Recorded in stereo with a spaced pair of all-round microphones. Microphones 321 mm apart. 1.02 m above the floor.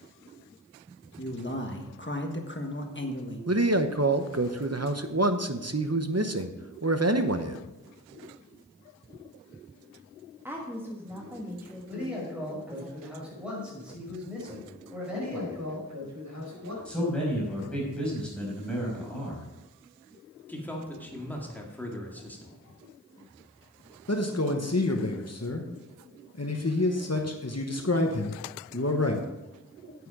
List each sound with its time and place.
1.2 s a man speaking: 35° left (ahead or behind), 1.4 m
3.5 s a man speaking: 50° right (ahead or behind), 0.8 m
10.4 s a woman speaking: 5° right (ahead or behind), 1.5 m
11.9 s a man speaking: 5° right (ahead or behind), 5.5 m
15.1 s a man speaking: 65° right (ahead or behind), 4.5 m
16.9 s a man speaking: 5° left (ahead or behind), 5 m
20.5 s a man speaking: 5° left (ahead or behind), 2 m
24.1 s a man speaking: 50° left (ahead or behind), 1.0 m